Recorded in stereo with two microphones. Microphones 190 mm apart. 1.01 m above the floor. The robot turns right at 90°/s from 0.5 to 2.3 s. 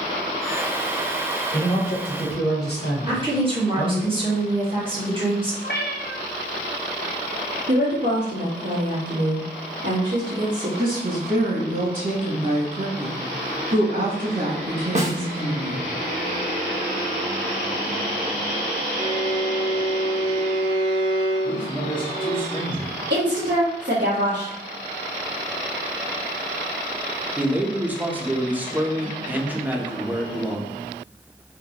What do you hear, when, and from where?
1.5 s a man speaking: 15° left, 1.3 m; by 4.1 s 85° left, 1.3 m
3.1 s a woman speaking: 30° right (ahead or behind), 1.4 m
5.6 s a cat meowing: 55° left (ahead or behind), 0.6 m
7.7 s a woman speaking: 75° right (ahead or behind), 1.8 m
10.8 s a woman speaking: 45° right (ahead or behind), 1.7 m
14.9 s a snare drum: 40° right (ahead or behind), 0.9 m
19.0 s a violin: 25° right (ahead or behind), 0.9 m
21.4 s a man speaking: 25° left (ahead or behind), 1.3 m
23.1 s a woman speaking: 70° right (ahead or behind), 1.0 m
27.4 s a man speaking: 10° right (ahead or behind), 0.6 m